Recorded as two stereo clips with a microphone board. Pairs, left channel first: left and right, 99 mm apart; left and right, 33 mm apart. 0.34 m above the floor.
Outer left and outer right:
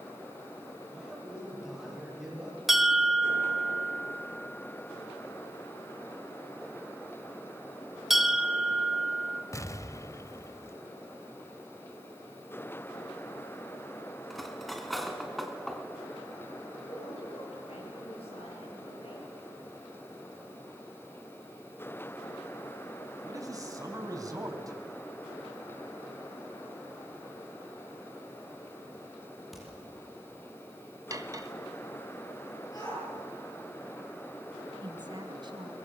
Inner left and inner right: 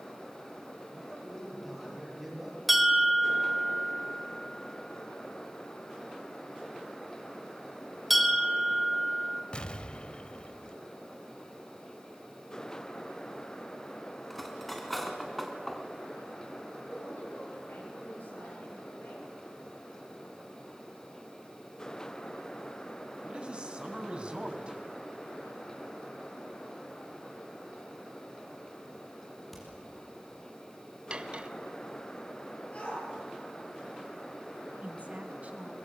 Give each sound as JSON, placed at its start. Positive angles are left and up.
{"t": 0.9, "sound": "a man speaking", "side_deg": 0, "distance_m": 10.0}
{"t": 2.7, "sound": "a bell", "side_deg": 0, "distance_m": 0.9}
{"t": 9.5, "sound": "an explosion", "side_deg": 30, "distance_m": 0.5}
{"t": 14.3, "sound": "cutlery clinking", "side_deg": 0, "distance_m": 2.0}
{"t": 16.9, "sound": "a woman speaking", "side_deg": 70, "distance_m": 9.0}
{"t": 23.2, "sound": "a man speaking", "side_deg": -35, "distance_m": 3.0}
{"t": 29.5, "sound": "hammering", "side_deg": 0, "distance_m": 6.5}
{"t": 31.1, "sound": "cutlery clinking", "side_deg": -35, "distance_m": 0.8}
{"t": 32.7, "sound": "a shout", "side_deg": 40, "distance_m": 8.0}
{"t": 34.8, "sound": "a woman speaking", "side_deg": -45, "distance_m": 2.5}